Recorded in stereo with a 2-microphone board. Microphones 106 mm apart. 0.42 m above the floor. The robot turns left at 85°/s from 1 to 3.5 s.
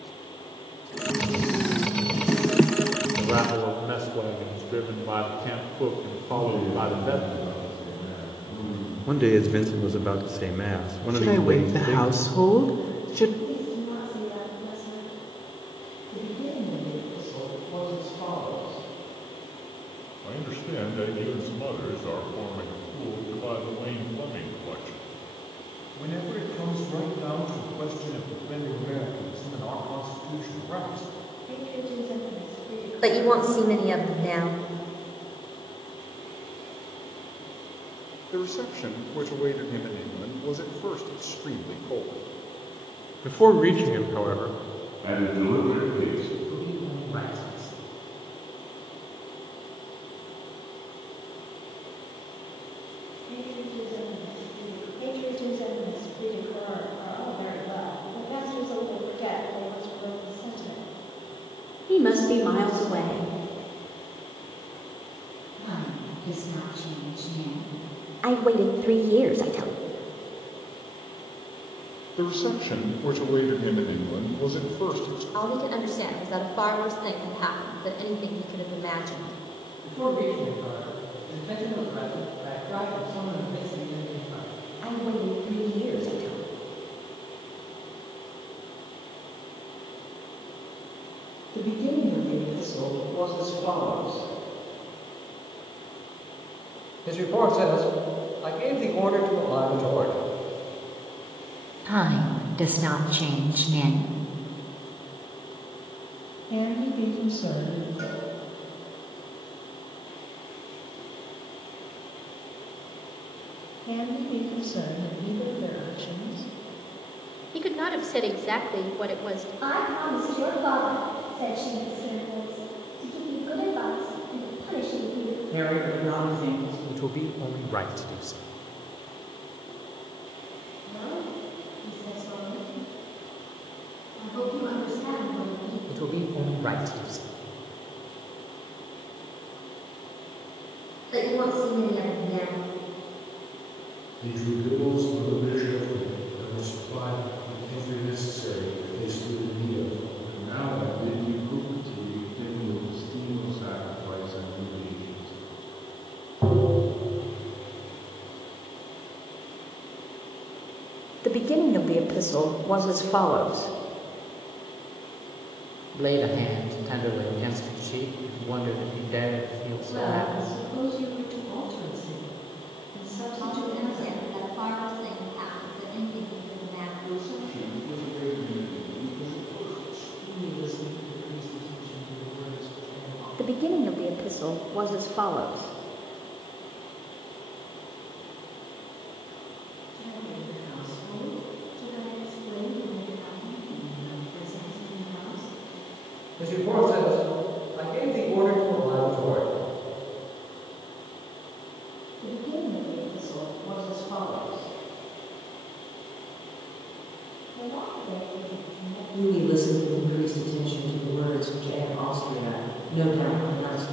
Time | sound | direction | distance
3.2 | a man speaking | 35° right (ahead or behind) | 0.9 m
6.3 | a man speaking | 75° left (ahead or behind) | 5 m
9.1 | a man speaking | 5° right (ahead or behind) | 0.8 m
11.1 | a woman speaking | 25° left (ahead or behind) | 0.8 m
13.4 | a woman speaking | 75° left (ahead or behind) | 6.5 m
16.1 | a woman speaking | 70° left (ahead or behind) | 3 m
20.2 | a man speaking | 25° left (ahead or behind) | 1.5 m
26.0 | a man speaking | 10° left (ahead or behind) | 1.7 m
31.5 | a woman speaking | 10° right (ahead or behind) | 2.5 m
33.0 | a woman speaking | 10° left (ahead or behind) | 1.5 m
38.3 | a man speaking | 30° left (ahead or behind) | 1.0 m
43.2 | a man speaking | 15° left (ahead or behind) | 0.9 m
45.0 | a man speaking | 40° right (ahead or behind) | 2.5 m
46.4 | a man speaking | 30° left (ahead or behind) | 4 m
53.3 | a woman speaking | 20° left (ahead or behind) | 3 m
55.0 | a woman speaking | 50° left (ahead or behind) | 2.5 m
61.9 | a woman speaking | 20° left (ahead or behind) | 1.4 m
65.5 | a woman speaking | 70° left (ahead or behind) | 6.5 m
68.2 | a woman speaking | 20° right (ahead or behind) | 1.0 m
72.2 | a man speaking | 50° left (ahead or behind) | 1.2 m
75.3 | a woman speaking | 35° left (ahead or behind) | 1.3 m
79.8 | a man speaking | 30° right (ahead or behind) | 4.5 m
84.8 | a woman speaking | centre (ahead or behind) | 2.5 m
91.5 | a woman speaking | 70° left (ahead or behind) | 6 m
97.1 | a man speaking | 5° left (ahead or behind) | 2 m
101.8 | a woman speaking | 15° right (ahead or behind) | 1.3 m
106.5 | a woman speaking | 60° left (ahead or behind) | 1.9 m
108.0 | a cowbell | 30° right (ahead or behind) | 4.5 m
113.9 | a woman speaking | 50° left (ahead or behind) | 1.9 m
117.5 | a woman speaking | 5° left (ahead or behind) | 1.1 m
119.6 | a woman speaking | 40° right (ahead or behind) | 2.5 m
125.5 | a woman speaking | 35° right (ahead or behind) | 3 m
126.9 | a man speaking | 30° left (ahead or behind) | 0.9 m
130.9 | a woman speaking | 35° left (ahead or behind) | 5.5 m
135.9 | a man speaking | 35° right (ahead or behind) | 1.5 m
141.1 | a woman speaking | 35° left (ahead or behind) | 5.5 m
144.2 | a man speaking | 35° left (ahead or behind) | 6.5 m
150.3 | a man speaking | 50° right (ahead or behind) | 4 m
156.4 | tapping | 25° right (ahead or behind) | 3 m
161.2 | a woman speaking | 20° left (ahead or behind) | 1.1 m
165.9 | a man speaking | 30° right (ahead or behind) | 1.6 m
169.9 | a woman speaking | 20° left (ahead or behind) | 4 m
173.4 | a woman speaking | 40° right (ahead or behind) | 5 m
177.0 | a man speaking | 35° right (ahead or behind) | 3.5 m
180.2 | a woman speaking | 40° left (ahead or behind) | 6.5 m
183.4 | a woman speaking | 20° right (ahead or behind) | 0.7 m
189.9 | a woman speaking | 40° left (ahead or behind) | 6 m
196.4 | a man speaking | 25° right (ahead or behind) | 6 m
202.2 | a woman speaking | 40° left (ahead or behind) | 4 m
207.6 | a woman speaking | 80° left | 5.5 m
209.1 | a woman speaking | 60° left (ahead or behind) | 4.5 m